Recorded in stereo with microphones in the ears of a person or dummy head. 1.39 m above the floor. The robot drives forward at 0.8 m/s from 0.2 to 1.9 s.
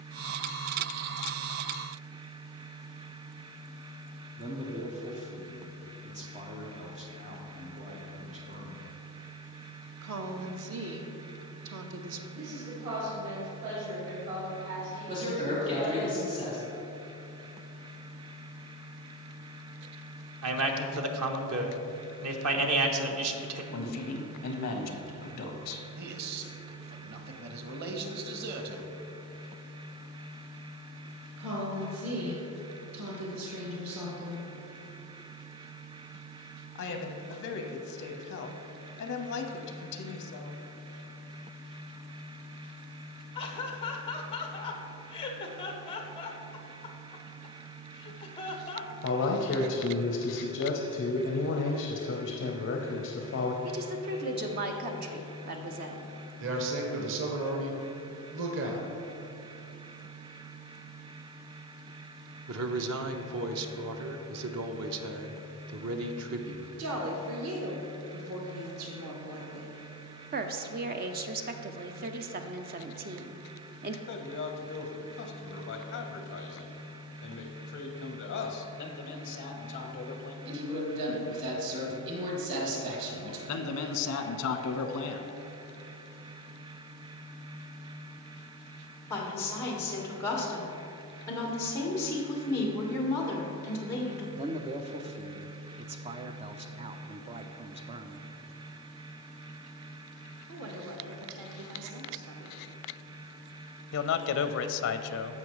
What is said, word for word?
Then the baleful figure with its fire goes out and bright lamps burn. Call and see. Talk to this. This is the cause of men's pleasure if their thought capacity was reserved gathering and success. I am acting for the common good, and if by any accident you should be taken... On the feeding and management of dogs. He is so good for nothing that his relations desert him. Call and see. Talk to the stranger softly. I am in a very good state of health, and am likely to continue so. All I care to do is to suggest to anyone anxious to understand the records the following. It is the privilege of my country, mademoiselle. They are saying of the Southern Army, look out. But her resigned voice brought her, as it always had, the ready tribute. Jolly for you, before he answered more politely. First, we are aged respectively thirty-seven and seventeen. Instead, we ought to go for the customer by advertising, and make the trade come to us. Then the men sat and talked over plan. And he would have done it with that sort of inward satisfaction which... Then the men sat and talked over plan. By my side sat Augusta, and on the same seat with me were your mother and Lady. Then the baleful figure, its fire belched out and bright flames burned. I wonder what Riverdale has next for me. You'll not get over it, Sideshow.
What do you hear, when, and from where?
4.4 s a man speaking: 35° right (ahead or behind), 1.3 m
10.0 s a woman speaking: 70° right (ahead or behind), 1.0 m
12.3 s a woman speaking: 70° right (ahead or behind), 2.5 m
15.1 s a man speaking: 35° right (ahead or behind), 3 m
20.4 s a man speaking: 80° right, 1.1 m
23.7 s a man speaking: 50° left (ahead or behind), 1.4 m
26.0 s a man speaking: 55° right (ahead or behind), 1.1 m
31.4 s a woman speaking: 80° right, 2.0 m
36.8 s a woman speaking: 55° left (ahead or behind), 1.1 m
43.4 s laughter: 20° left (ahead or behind), 1.2 m
49.0 s a man speaking: 55° left (ahead or behind), 0.8 m
53.6 s a woman speaking: 50° right (ahead or behind), 0.9 m
56.4 s a man speaking: 65° right (ahead or behind), 1.2 m
62.5 s a man speaking: 75° right (ahead or behind), 0.8 m
66.8 s a woman speaking: 75° right (ahead or behind), 1.1 m
70.3 s a woman speaking: 45° right (ahead or behind), 0.6 m
74.1 s a man speaking: 55° left (ahead or behind), 1.0 m
78.8 s a man speaking: 35° left (ahead or behind), 1.4 m
80.5 s a man speaking: 65° right (ahead or behind), 3 m
83.5 s a man speaking: 70° left (ahead or behind), 0.9 m
89.1 s a woman speaking: 10° left (ahead or behind), 1.7 m
94.3 s a man speaking: 35° right (ahead or behind), 0.6 m
100.5 s a woman speaking: 80° right, 1.3 m
103.9 s a man speaking: 65° left (ahead or behind), 0.6 m